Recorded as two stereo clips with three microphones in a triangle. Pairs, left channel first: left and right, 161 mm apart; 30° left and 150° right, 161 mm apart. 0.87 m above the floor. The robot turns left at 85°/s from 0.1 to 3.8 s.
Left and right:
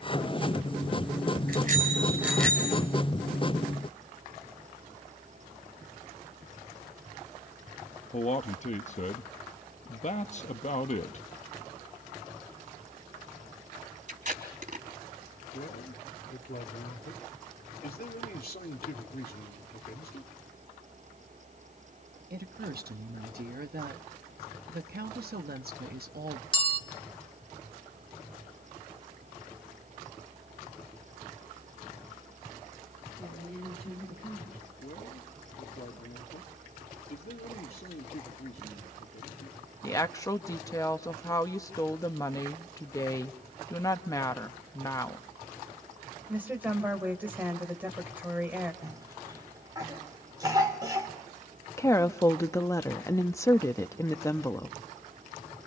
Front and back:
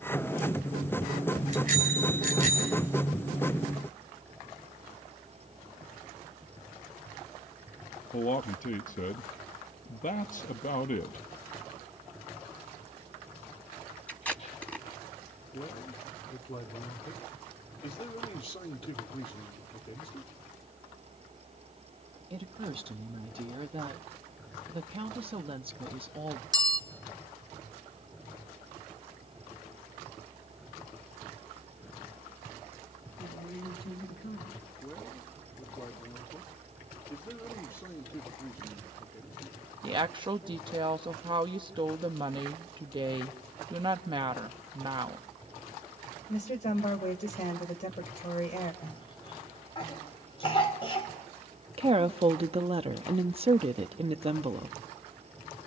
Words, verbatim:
Potentate said, "That's about it." Well, replied Bonaparte, "is there any scientific reason against it?" It occurs to me, my dear, that the Countess Olenska is all... The actual details of how you stole the money today do not matter now. Mister Dunbar waved his hand with a deprecatory air. Kara folded the letter and inserted it in its envelope.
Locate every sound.
1.5 s a bicycle bell: 105° right, 3 m; by 2.8 s 140° left, 3 m
8.1 s a man speaking: 55° left, 0.8 m
14.1 s tape being pulled: 50° right, 3.5 m
15.5 s a man speaking: 80° left, 2.5 m
22.3 s a woman speaking: 95° right, 0.9 m
26.5 s a bell: 145° left, 1.4 m
33.2 s a woman speaking: 40° left, 9.5 m
34.8 s a man speaking: 100° left, 2.5 m
39.8 s a woman speaking: 155° left, 1.0 m
46.3 s a woman speaking: 10° right, 3 m
48.8 s a cough: 25° right, 3.5 m
51.8 s a woman speaking: 160° left, 0.9 m